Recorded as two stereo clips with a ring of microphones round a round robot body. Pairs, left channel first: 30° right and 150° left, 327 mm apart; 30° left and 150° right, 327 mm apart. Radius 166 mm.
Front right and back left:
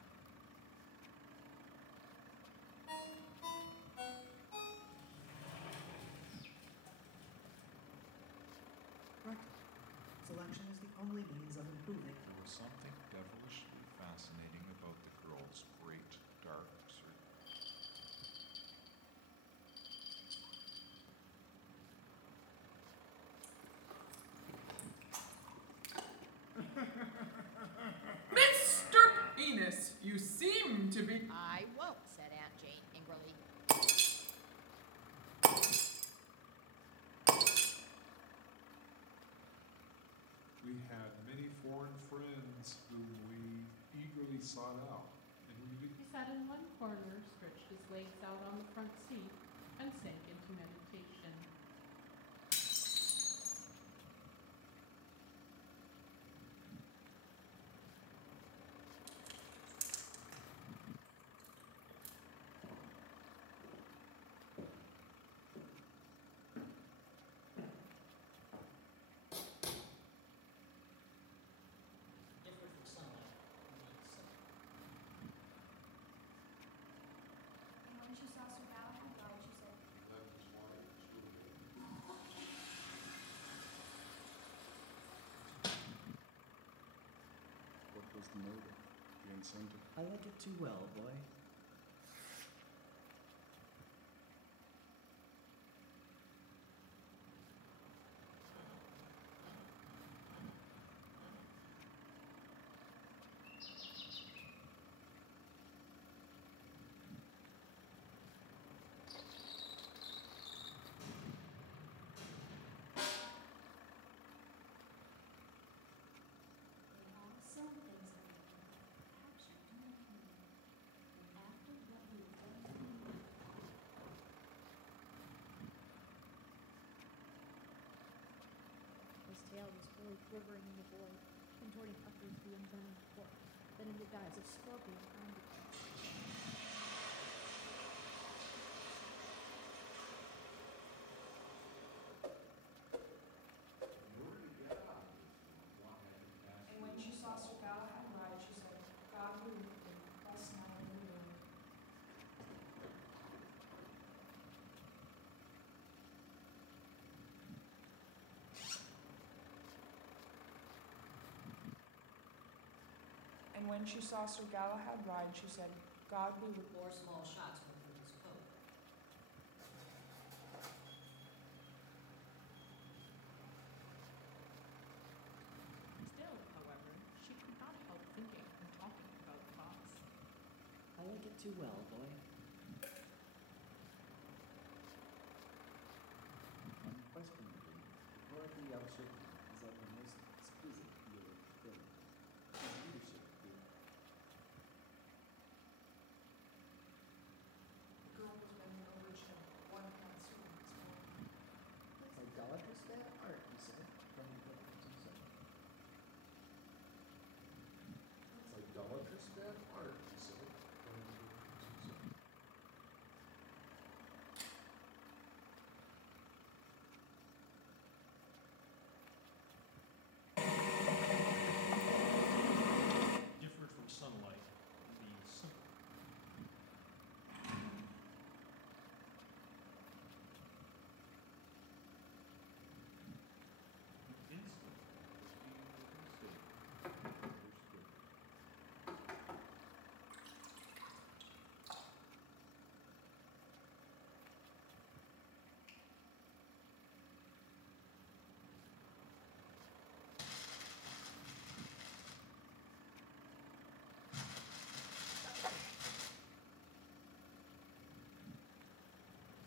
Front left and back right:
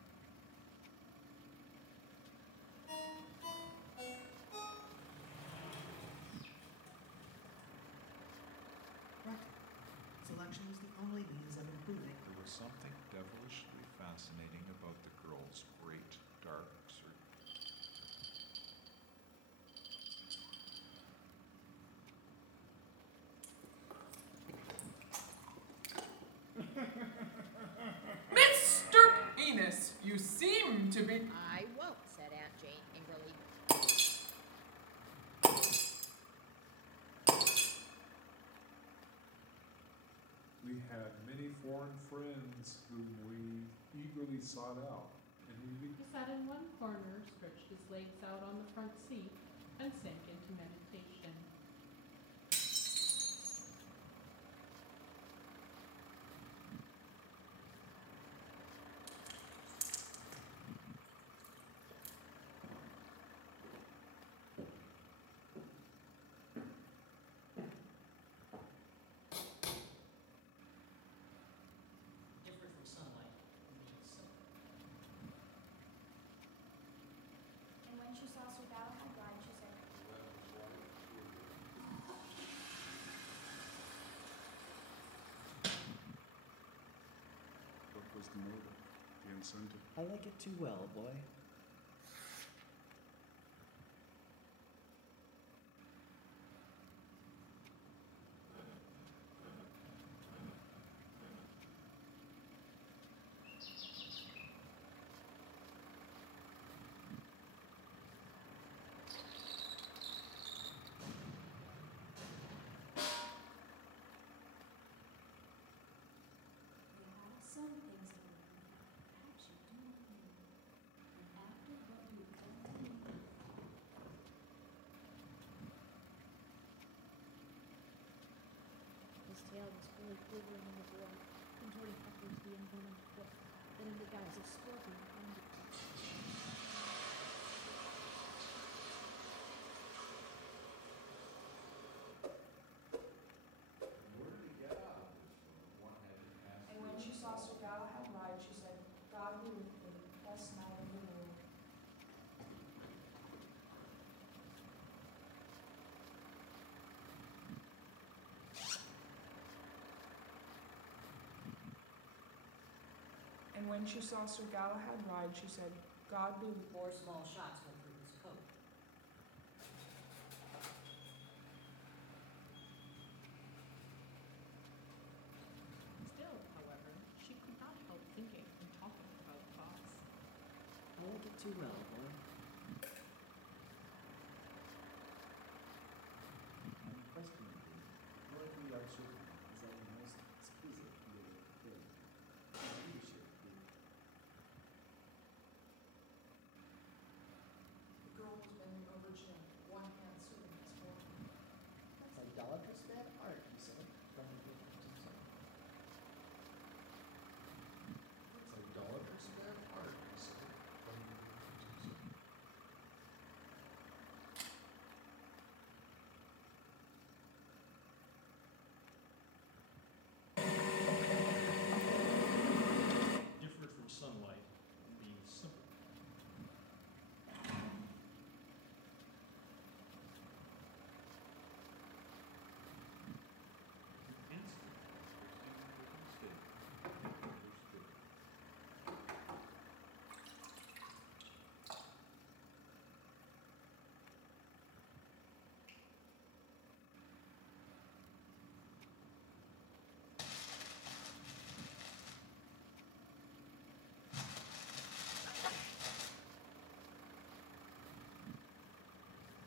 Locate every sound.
2.9 s a ringtone: 40° right, 3 m
4.9 s a sliding door: 40° right, 1.8 m
9.2 s a man speaking: 50° left, 1.8 m
12.2 s a man speaking: 175° left, 0.8 m
17.3 s a rattle: 105° right, 1.1 m
23.4 s chewing: straight behind, 1.7 m
26.6 s laughter: 80° right, 0.9 m
28.3 s a shout: 160° right, 1.0 m
31.3 s a woman speaking: 155° left, 0.5 m
33.7 s breaking glass: 135° left, 0.9 m
40.6 s a man speaking: 50° right, 1.7 m
46.0 s a woman speaking: 10° right, 1.4 m
52.5 s dishes clattering: 85° right, 1.6 m
59.1 s crushing: 150° left, 1.8 m
62.6 s footsteps: 120° right, 3.5 m; by 68.7 s 70° right, 5 m
69.3 s writing: 40° left, 3 m
72.3 s a man speaking: 100° right, 3 m
77.9 s a woman speaking: 165° right, 2.5 m
79.9 s a man speaking: 50° right, 6 m
81.7 s a toilet flushing: 105° right, 2.5 m
85.6 s crumpling: 105° right, 1.2 m
87.9 s a man speaking: 80° left, 0.9 m
90.0 s a man speaking: 100° left, 0.9 m
92.0 s tearing paper: 175° right, 0.6 m
98.5 s breathing: 145° left, 1.1 m
103.4 s a bird: 30° left, 2.5 m
109.1 s cutlery clinking: 105° right, 0.5 m
111.0 s an explosion: 90° right, 3 m
113.0 s a snare drum: 10° right, 6.5 m
116.9 s a woman speaking: 175° left, 2 m
122.3 s footsteps: 175° right, 3.5 m; by 124.3 s 150° right, 5 m
129.3 s a woman speaking: 105° right, 0.8 m
135.5 s a toilet flushing: straight behind, 3 m
142.2 s a whoosh: 170° left, 1.1 m
144.0 s a man speaking: 165° right, 3 m
146.7 s a woman speaking: 75° right, 5 m
152.1 s footsteps: 5° right, 6 m; by 154.1 s 10° left, 6 m
158.5 s a zipper: 35° left, 0.7 m
163.5 s a woman speaking: 155° left, 1.0 m
166.7 s a man speaking: 65° right, 3.5 m
169.6 s a squeak: 70° left, 1.0 m
176.1 s a woman speaking: 5° right, 1.4 m
181.0 s a man speaking: 85° left, 1.3 m
182.8 s a dropped coin: 20° left, 2 m
186.8 s a man speaking: 110° right, 1.8 m
192.5 s a gunshot: 10° right, 2.5 m
198.1 s a woman speaking: 40° right, 2.5 m
202.0 s a man speaking: 20° left, 1.0 m
208.3 s a man speaking: 130° right, 2.5 m
214.4 s a camera shutter: 135° right, 2 m
220.4 s a drill: 15° right, 1.0 m
223.3 s a man speaking: 15° right, 1.1 m
227.3 s a thud: 160° right, 3 m
234.1 s a man speaking: 160° right, 0.8 m
236.8 s knocking: 115° right, 1.5 m
240.1 s dripping: straight behind, 2 m
245.7 s a finger snap: 65° right, 3 m
250.2 s crumpling: 25° left, 1.3 m
255.2 s a sneeze: 70° left, 0.6 m